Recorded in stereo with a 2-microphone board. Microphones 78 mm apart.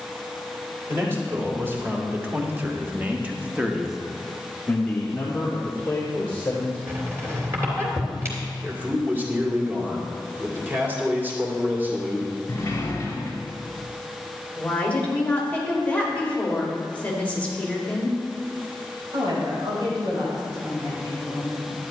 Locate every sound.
0.9 s a man speaking: 30° right (ahead or behind), 2.5 m; by 6.8 s 25° left (ahead or behind), 2.5 m
6.9 s a squeak: 30° right (ahead or behind), 2.5 m
8.6 s a man speaking: 25° right (ahead or behind), 2.0 m
12.5 s a sliding door: 40° left (ahead or behind), 3 m
14.6 s a woman speaking: 20° left (ahead or behind), 2 m
19.1 s a woman speaking: 65° right (ahead or behind), 3 m